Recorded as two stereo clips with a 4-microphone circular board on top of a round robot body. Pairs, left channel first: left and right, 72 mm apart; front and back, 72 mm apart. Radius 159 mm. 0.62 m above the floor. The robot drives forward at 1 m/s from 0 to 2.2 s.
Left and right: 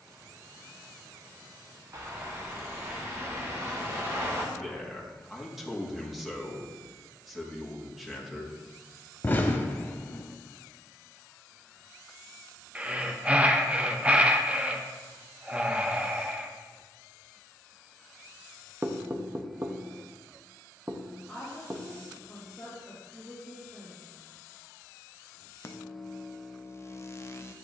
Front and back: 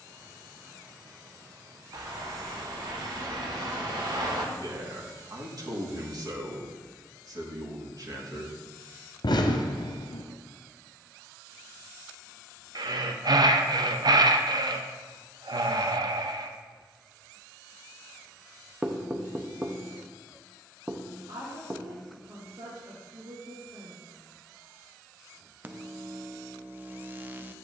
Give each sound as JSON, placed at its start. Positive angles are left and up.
{"t": 1.9, "sound": "a bird", "azimuth_deg": -135, "distance_m": 0.8}
{"t": 4.5, "sound": "a man speaking", "azimuth_deg": -175, "distance_m": 1.6}
{"t": 9.2, "sound": "an explosion", "azimuth_deg": 25, "distance_m": 0.6}
{"t": 12.8, "sound": "breathing", "azimuth_deg": -160, "distance_m": 0.7}
{"t": 18.8, "sound": "knocking", "azimuth_deg": -125, "distance_m": 0.9}
{"t": 21.3, "sound": "a woman speaking", "azimuth_deg": -170, "distance_m": 2.0}
{"t": 25.6, "sound": "a microwave", "azimuth_deg": 125, "distance_m": 0.7}